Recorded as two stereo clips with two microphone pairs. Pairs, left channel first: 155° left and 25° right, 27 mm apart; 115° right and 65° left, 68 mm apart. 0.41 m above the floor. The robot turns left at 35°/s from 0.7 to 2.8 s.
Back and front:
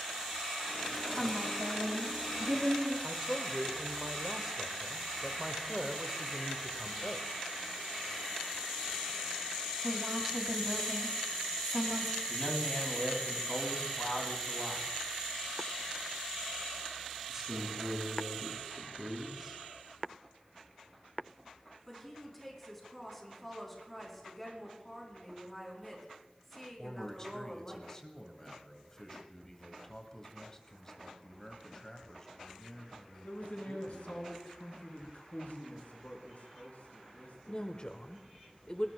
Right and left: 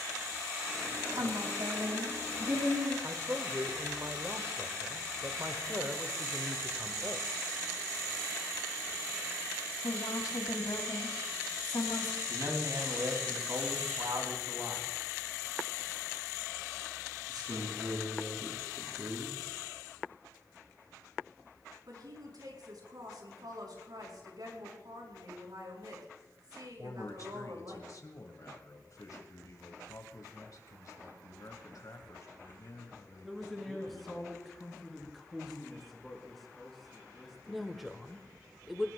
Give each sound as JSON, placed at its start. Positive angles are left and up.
{"t": 1.1, "sound": "a woman speaking", "azimuth_deg": 60, "distance_m": 3.5}
{"t": 3.0, "sound": "a man speaking", "azimuth_deg": 35, "distance_m": 1.3}
{"t": 9.8, "sound": "a woman speaking", "azimuth_deg": -110, "distance_m": 3.5}
{"t": 12.3, "sound": "a man speaking", "azimuth_deg": 95, "distance_m": 3.5}
{"t": 17.3, "sound": "a man speaking", "azimuth_deg": 50, "distance_m": 6.5}
{"t": 21.9, "sound": "a woman speaking", "azimuth_deg": 70, "distance_m": 5.0}
{"t": 26.8, "sound": "a man speaking", "azimuth_deg": -140, "distance_m": 2.0}
{"t": 33.2, "sound": "a man speaking", "azimuth_deg": 155, "distance_m": 4.0}
{"t": 37.5, "sound": "a woman speaking", "azimuth_deg": 155, "distance_m": 1.1}